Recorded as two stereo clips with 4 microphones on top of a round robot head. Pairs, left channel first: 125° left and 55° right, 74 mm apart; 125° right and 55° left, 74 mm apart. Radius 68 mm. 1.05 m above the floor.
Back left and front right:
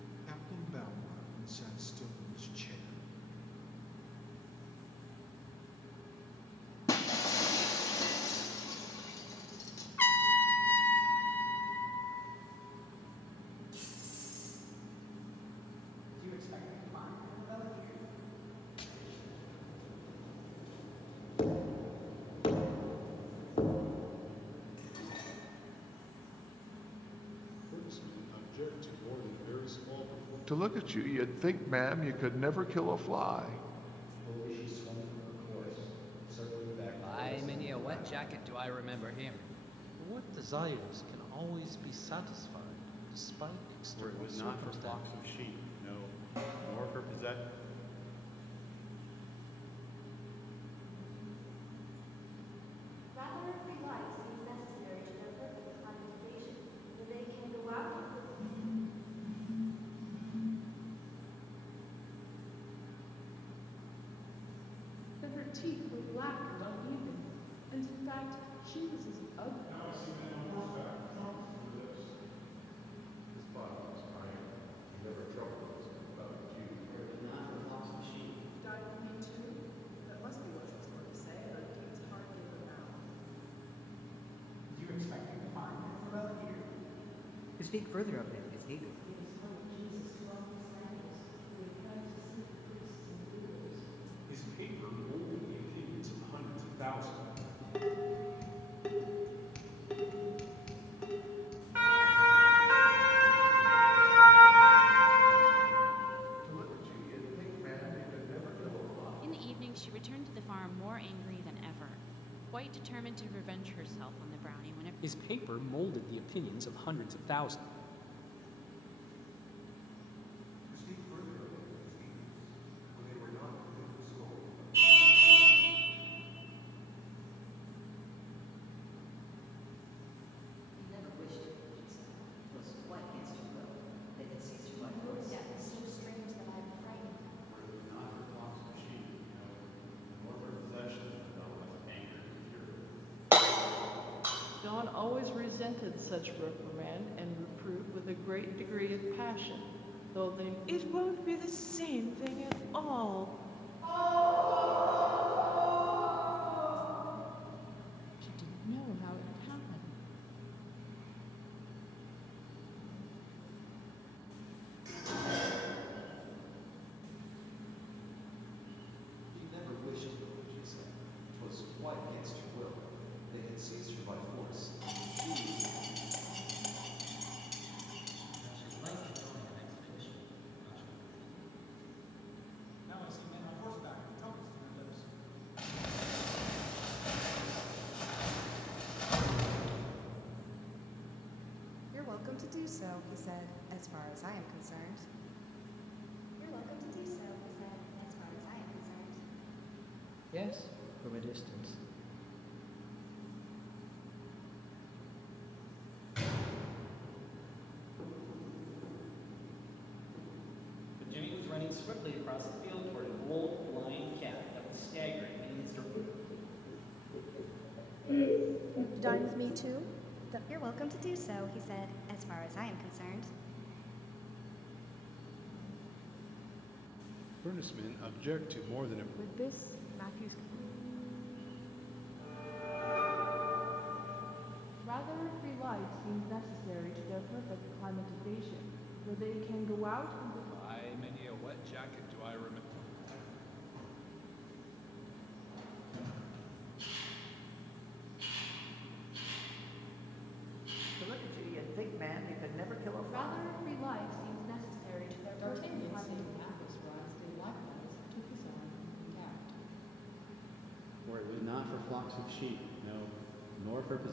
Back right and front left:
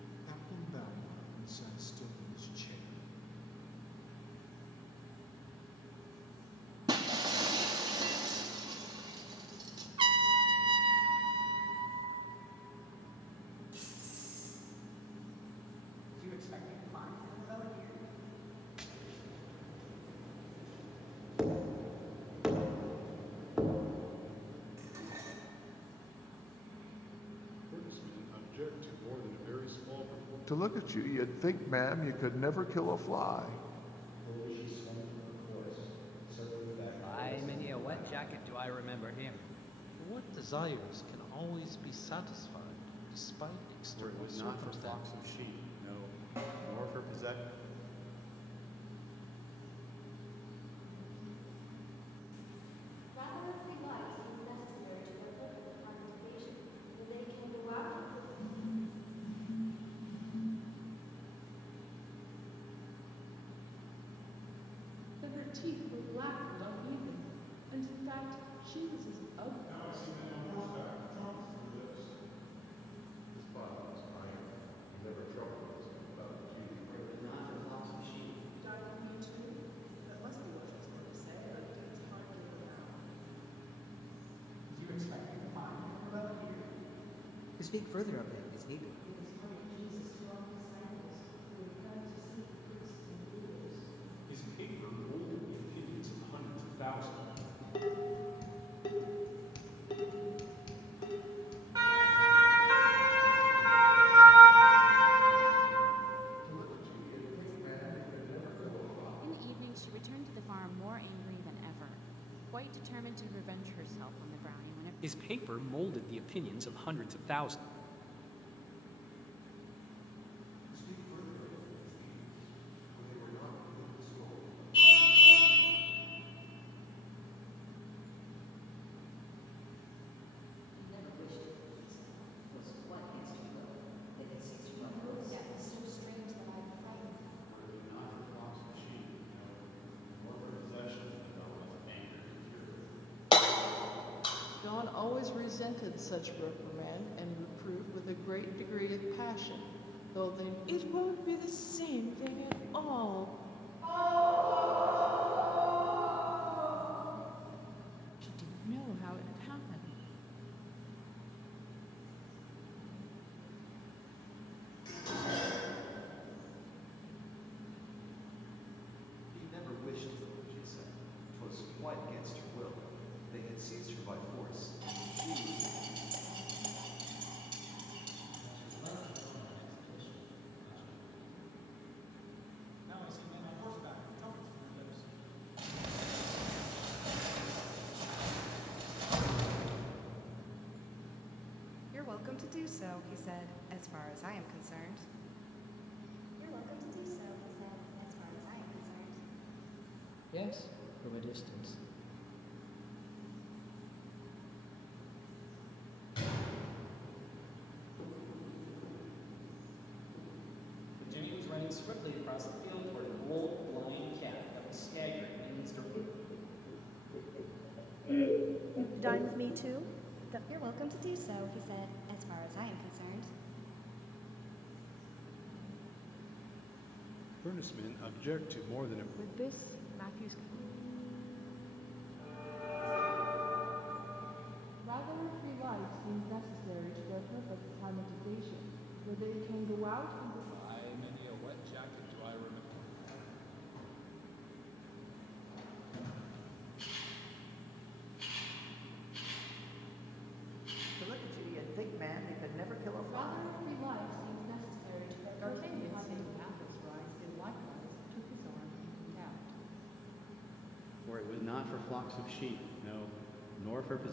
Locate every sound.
0.3 s a man speaking: 150° right, 1.5 m
6.9 s breaking glass: 85° left, 0.5 m
10.0 s a trumpet: 65° left, 0.5 m
13.7 s keys jangling: 15° right, 4.5 m
16.1 s a man speaking: 30° right, 4 m
18.8 s tapping: 135° left, 1.4 m
24.8 s dishes clattering: 105° left, 1.6 m
27.7 s a man speaking: 120° left, 1.6 m
30.5 s a man speaking: 130° right, 0.6 m
34.2 s a man speaking: 140° right, 5 m
37.0 s a man speaking: 130° right, 0.7 m
40.0 s a man speaking: 90° right, 0.6 m
44.0 s a man speaking: 75° left, 1.1 m
46.4 s a snare drum: 5° right, 2 m
53.1 s a woman speaking: 115° right, 3.5 m
58.4 s a phone buzzing: 130° right, 3 m
65.2 s a woman speaking: 80° left, 2 m
69.7 s a man speaking: 45° right, 5 m
73.3 s a man speaking: 95° right, 4.5 m
76.9 s a man speaking: 65° right, 6 m
78.5 s a woman speaking: 75° left, 3 m
84.7 s a man speaking: 15° left, 4 m
87.6 s a man speaking: 165° right, 0.8 m
89.0 s a woman speaking: 40° right, 4 m
94.3 s a man speaking: 105° right, 3.5 m
97.4 s dishes clattering: 155° right, 1.1 m
101.8 s a siren: 10° left, 3 m; by 105.7 s 25° right, 6.5 m
106.4 s a man speaking: 140° right, 5 m
109.2 s a woman speaking: 25° left, 0.5 m
115.0 s a man speaking: 135° left, 0.5 m
120.7 s a man speaking: 120° right, 4.5 m
124.7 s a car horn: 110° right, 5.5 m
130.8 s a man speaking: 140° right, 3 m
134.8 s a woman speaking: 65° left, 2.5 m
137.5 s a man speaking: 105° right, 4.5 m
143.3 s hammering: 110° right, 1.0 m
144.6 s a woman speaking: 110° right, 1.1 m
150.7 s a woman speaking: 155° right, 0.7 m
152.3 s a crack: 30° left, 0.6 m
153.8 s a scream: 10° right, 3 m
158.2 s a woman speaking: 145° left, 0.7 m
164.8 s dishes clattering: 95° right, 4 m
169.3 s a man speaking: 55° right, 3 m
174.8 s cutlery clinking: 35° left, 2.5 m
178.4 s a man speaking: 145° right, 5.5 m
182.9 s a man speaking: 85° left, 2.5 m
185.6 s crumpling: 50° left, 3 m
191.9 s a woman speaking: 20° right, 1.0 m
196.4 s a woman speaking: 90° left, 2 m
200.3 s a man speaking: 130° right, 0.9 m
206.2 s a gunshot: 145° right, 4.5 m
208.0 s knocking: 115° right, 4 m
211.0 s a man speaking: 170° right, 1.9 m
215.9 s laughter: 175° left, 0.6 m
219.0 s a woman speaking: 10° right, 0.5 m
220.5 s a woman speaking: 45° left, 0.9 m
227.4 s a man speaking: 100° right, 0.8 m
229.2 s a woman speaking: 175° left, 0.6 m
230.5 s a guitar: 65° right, 4 m
232.2 s a whoosh: 55° right, 5 m
234.8 s a woman speaking: 35° left, 0.8 m
240.5 s a man speaking: 40° left, 1.1 m
242.7 s a drawer: 90° right, 1.9 m
246.8 s a camera shutter: 45° right, 7 m
251.0 s a man speaking: 5° left, 1.4 m
253.1 s a woman speaking: 50° left, 2.0 m
255.4 s a woman speaking: 120° left, 1.7 m
261.1 s a man speaking: 50° right, 0.8 m